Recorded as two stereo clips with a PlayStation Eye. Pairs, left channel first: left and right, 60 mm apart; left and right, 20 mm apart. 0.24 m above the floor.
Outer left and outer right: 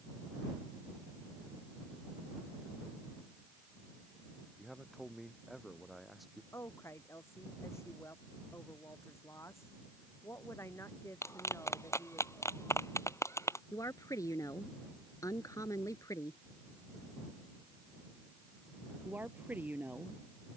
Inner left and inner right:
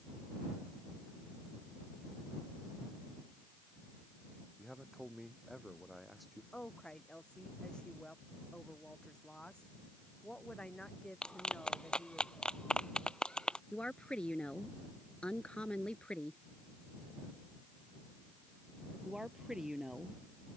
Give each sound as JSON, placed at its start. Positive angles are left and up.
{"t": 4.6, "sound": "a man speaking", "side_deg": 0}
{"t": 6.5, "sound": "a woman speaking", "side_deg": 50}
{"t": 11.2, "sound": "a clap", "side_deg": 55}
{"t": 13.7, "sound": "a woman speaking", "side_deg": 70}
{"t": 19.1, "sound": "a woman speaking", "side_deg": -30}